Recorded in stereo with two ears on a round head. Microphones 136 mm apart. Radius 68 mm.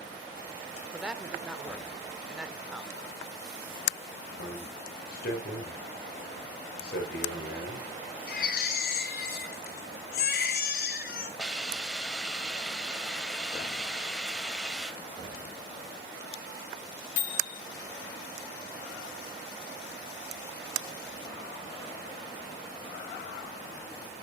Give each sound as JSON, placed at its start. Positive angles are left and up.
{"t": 0.9, "sound": "a man speaking", "side_deg": -5, "distance_m": 1.2}
{"t": 4.4, "sound": "a man speaking", "side_deg": 65, "distance_m": 7.0}
{"t": 8.3, "sound": "a baby crying", "side_deg": 70, "distance_m": 4.0}
{"t": 11.4, "sound": "a hiss", "side_deg": -5, "distance_m": 1.7}
{"t": 17.2, "sound": "a microwave", "side_deg": 50, "distance_m": 1.1}